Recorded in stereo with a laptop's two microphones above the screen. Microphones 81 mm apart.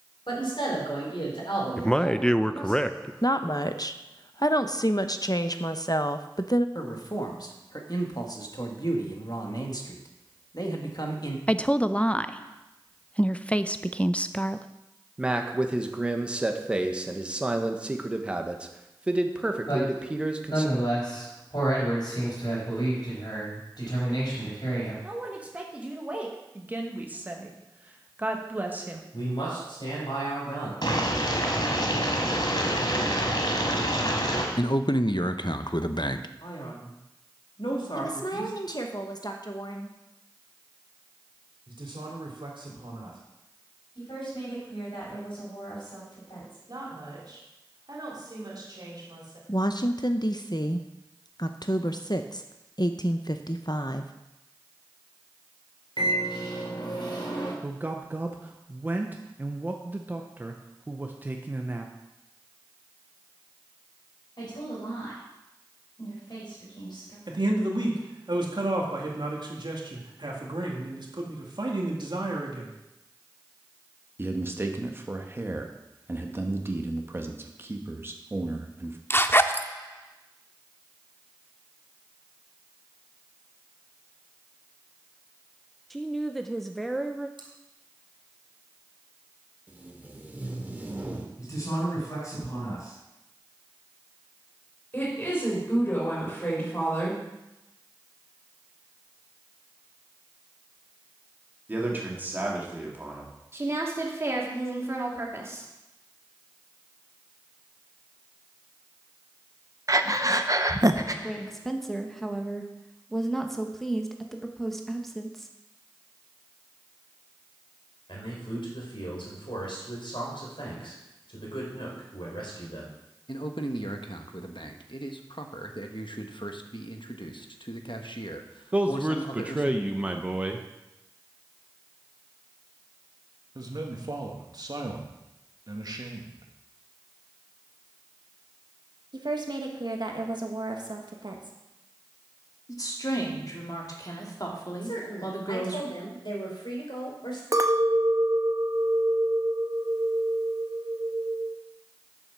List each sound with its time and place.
0.3 s a man speaking: 75° left (ahead or behind), 4 m
1.8 s a man speaking: 10° left (ahead or behind), 0.5 m
3.2 s a woman speaking: 50° left (ahead or behind), 0.7 m
6.8 s a man speaking: 50° left (ahead or behind), 1.8 m
11.5 s a woman speaking: 15° left (ahead or behind), 0.5 m
15.2 s a man speaking: 15° right (ahead or behind), 1.2 m
19.7 s a man speaking: 60° left (ahead or behind), 4.5 m
25.0 s a man speaking: 15° right (ahead or behind), 1.1 m
26.6 s a woman speaking: 20° right (ahead or behind), 1.2 m
29.1 s a man speaking: 70° left (ahead or behind), 4.5 m
30.8 s boiling: 60° left (ahead or behind), 1.6 m
34.6 s a man speaking: 60° left (ahead or behind), 0.6 m
36.4 s a man speaking: 70° left (ahead or behind), 2.5 m
38.0 s a woman speaking: 55° left (ahead or behind), 1.1 m
41.7 s a man speaking: 80° right, 3 m
44.0 s a woman speaking: 75° left (ahead or behind), 6.5 m
46.7 s a woman speaking: 55° right (ahead or behind), 3 m
49.5 s a woman speaking: 55° left (ahead or behind), 0.5 m
56.0 s a microwave: 80° left, 4 m
57.6 s a man speaking: 25° right (ahead or behind), 0.8 m
64.4 s a woman speaking: 60° left (ahead or behind), 4 m
67.3 s a man speaking: 65° right (ahead or behind), 1.9 m
74.2 s a man speaking: 25° right (ahead or behind), 0.9 m
79.1 s a zipper: 30° left (ahead or behind), 0.6 m
85.9 s a woman speaking: centre (ahead or behind), 0.6 m
87.4 s chewing: 80° right, 3 m
89.7 s tape being pulled: 20° right (ahead or behind), 1.3 m
91.4 s a man speaking: 40° left (ahead or behind), 6 m
94.9 s a woman speaking: 30° left (ahead or behind), 3.5 m
101.7 s a man speaking: 20° right (ahead or behind), 1.9 m
103.5 s a woman speaking: 35° right (ahead or behind), 2.5 m
109.9 s breathing: 45° right (ahead or behind), 0.6 m
111.2 s a woman speaking: 5° left (ahead or behind), 0.9 m
118.1 s a man speaking: 85° left, 4 m
123.3 s a man speaking: 75° left (ahead or behind), 1.1 m
128.7 s a man speaking: 15° right (ahead or behind), 0.6 m
133.6 s a man speaking: 55° right (ahead or behind), 1.7 m
139.1 s a woman speaking: 60° right (ahead or behind), 1.5 m
142.7 s a woman speaking: 45° left (ahead or behind), 2.5 m
144.8 s a woman speaking: 65° left (ahead or behind), 4 m
147.5 s a clink: 40° right (ahead or behind), 0.6 m